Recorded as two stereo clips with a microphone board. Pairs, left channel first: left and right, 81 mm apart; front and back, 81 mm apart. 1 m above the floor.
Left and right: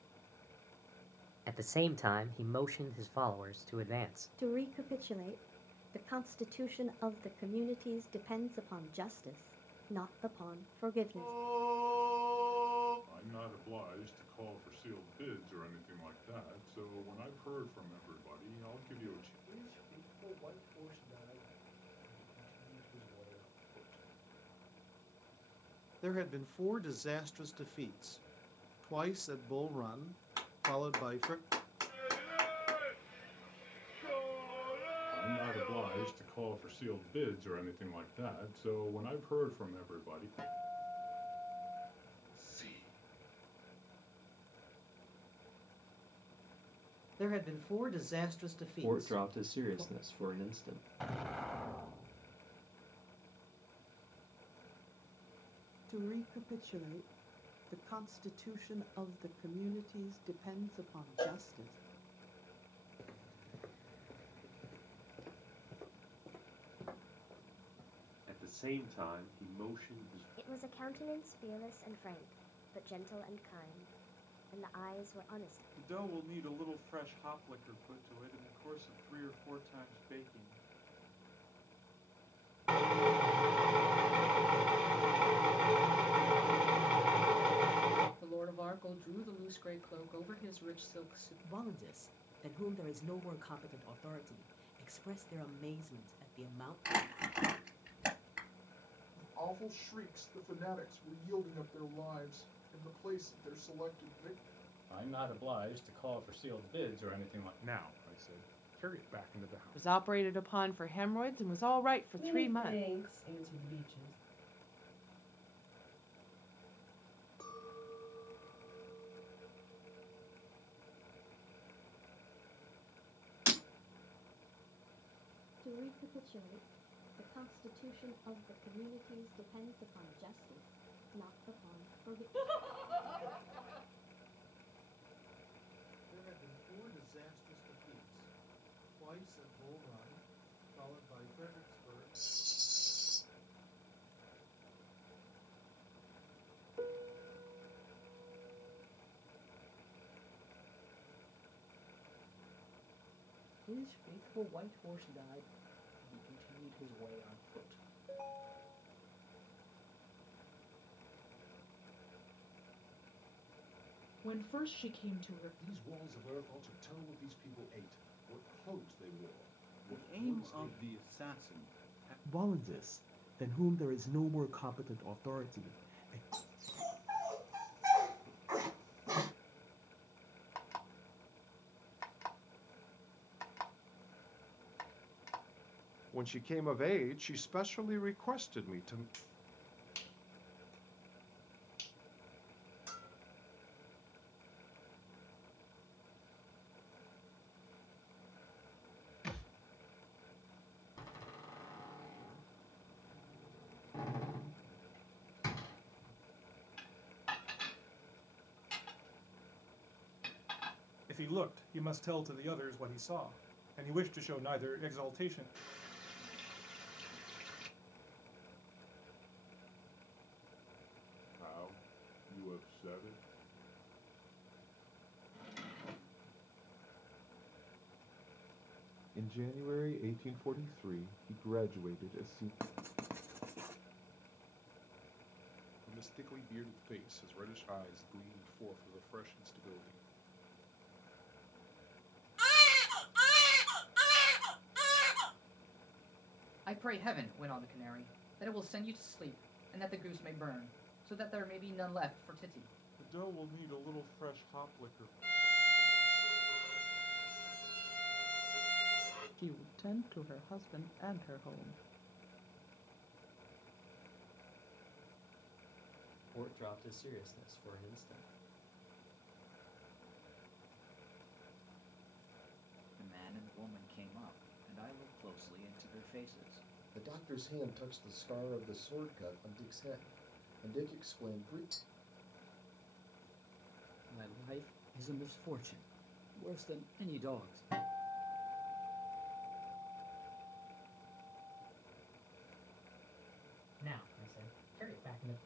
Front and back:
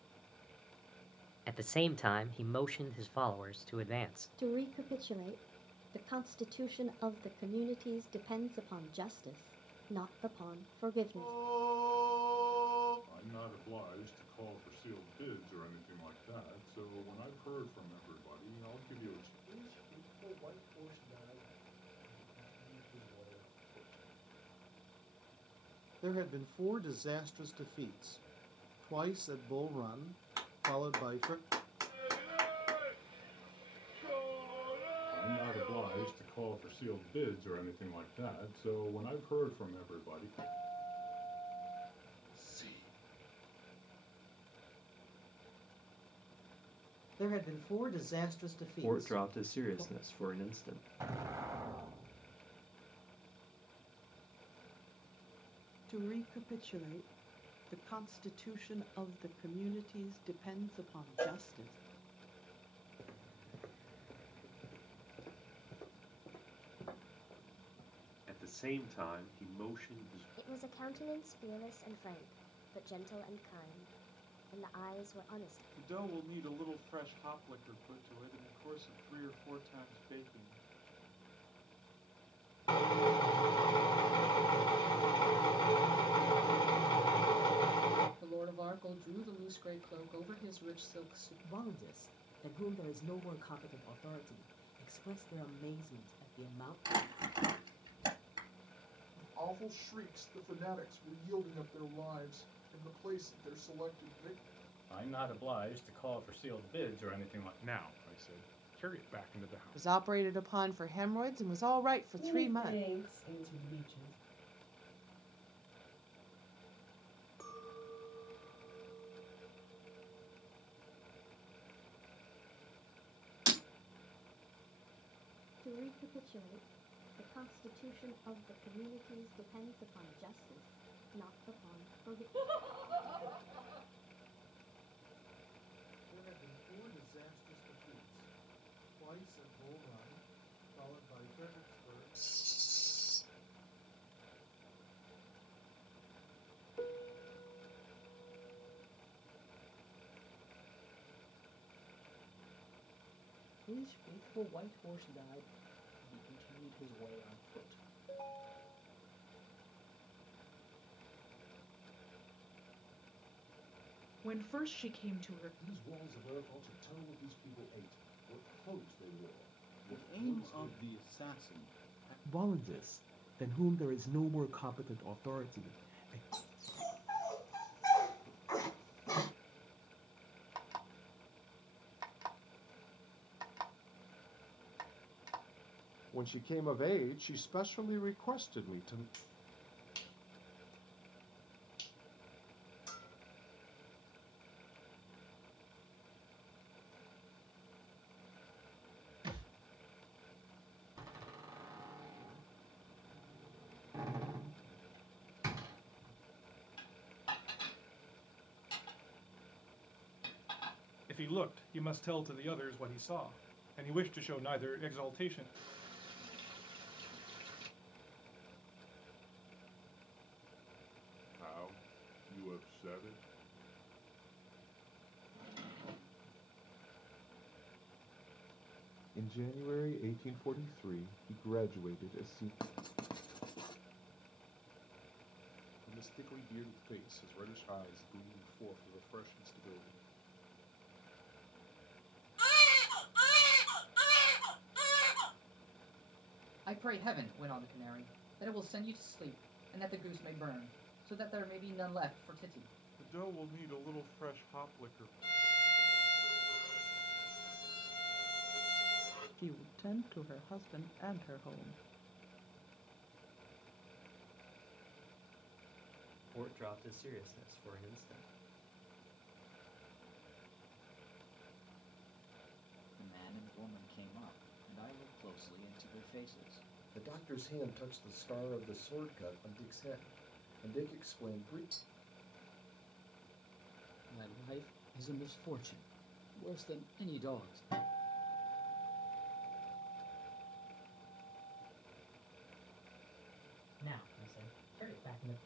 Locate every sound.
1.5 s a man speaking: 75° right, 0.5 m
4.4 s a woman speaking: 155° right, 0.9 m
11.2 s singing: 30° right, 1.3 m
13.1 s a man speaking: 10° right, 2.5 m
19.5 s a man speaking: 150° right, 2 m
26.0 s a man speaking: 175° right, 0.7 m
30.4 s a clap: 135° right, 2.0 m
31.9 s singing: 165° left, 0.9 m
35.1 s a man speaking: straight ahead, 1.3 m
40.4 s a guitar: 5° left, 0.8 m
42.0 s whispering: 25° left, 3 m
47.2 s a man speaking: 10° right, 1.3 m
48.8 s a man speaking: 70° right, 0.9 m
51.0 s an explosion: straight behind, 0.9 m
55.9 s a woman speaking: 75° right, 0.8 m
61.2 s a cowbell: 65° left, 1.3 m
63.0 s footsteps: 165° left, 1.1 m; by 68.2 s straight ahead, 3 m
68.3 s a man speaking: 85° right, 1.1 m
70.4 s a woman speaking: 30° left, 0.7 m
75.8 s a man speaking: 150° right, 1.4 m
82.7 s a drill: 15° right, 2 m
88.2 s a woman speaking: 160° left, 1.5 m
91.4 s a woman speaking: straight ahead, 1.0 m
96.8 s crumpling: 165° right, 3 m
99.2 s a woman speaking: 145° left, 2.5 m
104.9 s a man speaking: 65° right, 1.5 m
107.6 s a man speaking: 75° right, 0.6 m
109.8 s a woman speaking: 150° left, 0.6 m
112.2 s a woman speaking: 20° left, 3 m
117.4 s a clink: 55° left, 0.9 m
123.5 s breaking glass: 150° right, 1.7 m
125.6 s a woman speaking: 115° right, 1.1 m
132.3 s laughter: straight behind, 1.6 m
136.1 s a man speaking: 5° right, 2.5 m
142.2 s a rattle: 65° right, 1.5 m
146.8 s a piano: 45° right, 0.5 m
153.7 s a man speaking: 35° right, 1.4 m
158.1 s a ringtone: 15° right, 3 m
164.2 s a woman speaking: 85° left, 1.1 m
165.6 s a man speaking: straight ahead, 2 m
169.9 s a man speaking: 25° right, 1.2 m
172.2 s a woman speaking: 130° right, 0.5 m
176.3 s a dog barking: 40° right, 2 m
180.6 s an alarm clock: 145° left, 1.3 m
186.1 s a man speaking: 10° left, 0.6 m
189.1 s a finger snap: 30° left, 2 m
192.9 s a bell: 25° right, 2 m
199.2 s a thud: 170° left, 2.5 m
201.0 s a door slam: 135° left, 2 m
206.8 s dishes clattering: 10° left, 2 m
211.1 s a man speaking: 60° right, 0.8 m
215.6 s a running tap: 170° right, 1.4 m
221.4 s a man speaking: 90° left, 0.7 m
225.3 s a drawer: straight behind, 1.6 m
229.2 s a man speaking: 35° right, 0.6 m
232.6 s writing: 30° right, 0.7 m
235.9 s a man speaking: 10° right, 1.0 m
242.4 s a baby crying: 5° right, 2.5 m
246.7 s a man speaking: 165° right, 1.4 m
253.0 s a man speaking: 60° left, 0.7 m
255.2 s a violin: 20° left, 1.7 m
259.4 s a woman speaking: 50° left, 0.5 m
266.3 s a man speaking: 110° left, 1.5 m
273.0 s a man speaking: 25° right, 1.3 m
276.9 s a man speaking: 60° right, 1.5 m
281.7 s tapping: 175° right, 1.2 m
284.1 s a man speaking: 35° right, 0.9 m
287.7 s a guitar: 20° right, 3 m
293.8 s a man speaking: 25° right, 3 m